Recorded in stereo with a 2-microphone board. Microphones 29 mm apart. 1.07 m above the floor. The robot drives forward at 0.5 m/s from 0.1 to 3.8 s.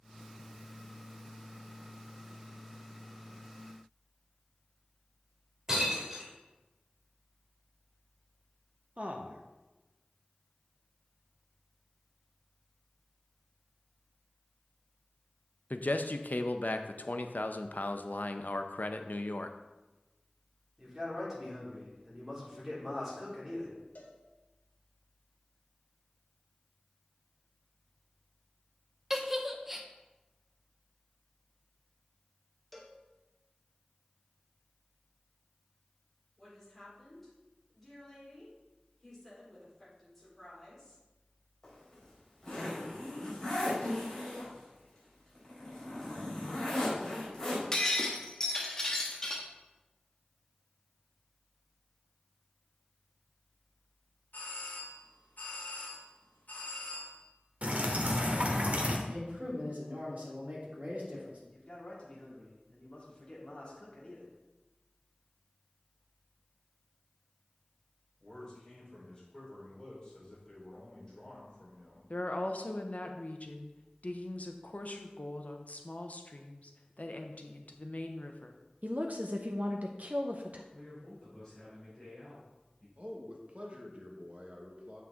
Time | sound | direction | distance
5.7 | breaking glass | 20° right (ahead or behind) | 2 m
9.0 | a man speaking | 40° right (ahead or behind) | 0.9 m
15.7 | a man speaking | 65° left (ahead or behind) | 0.6 m
20.8 | a man speaking | 15° right (ahead or behind) | 3 m
23.9 | a cowbell | 65° left (ahead or behind) | 1.5 m
29.1 | a giggle | 15° right (ahead or behind) | 0.6 m
32.7 | a cowbell | 5° left (ahead or behind) | 0.9 m
36.4 | a woman speaking | 5° left (ahead or behind) | 4 m
41.6 | a zipper | 15° left (ahead or behind) | 4 m
47.7 | breaking glass | 20° left (ahead or behind) | 1.1 m
54.3 | a doorbell | 65° left (ahead or behind) | 1.8 m
57.6 | dripping | 50° right (ahead or behind) | 1.0 m
59.1 | a man speaking | 65° right (ahead or behind) | 3 m
61.5 | a man speaking | 35° left (ahead or behind) | 2.5 m
68.2 | a man speaking | 25° left (ahead or behind) | 4 m
72.1 | a woman speaking | 50° left (ahead or behind) | 0.8 m
78.8 | a woman speaking | 55° right (ahead or behind) | 0.5 m
80.7 | a man speaking | centre (ahead or behind) | 3.5 m
83.0 | a man speaking | 45° right (ahead or behind) | 1.1 m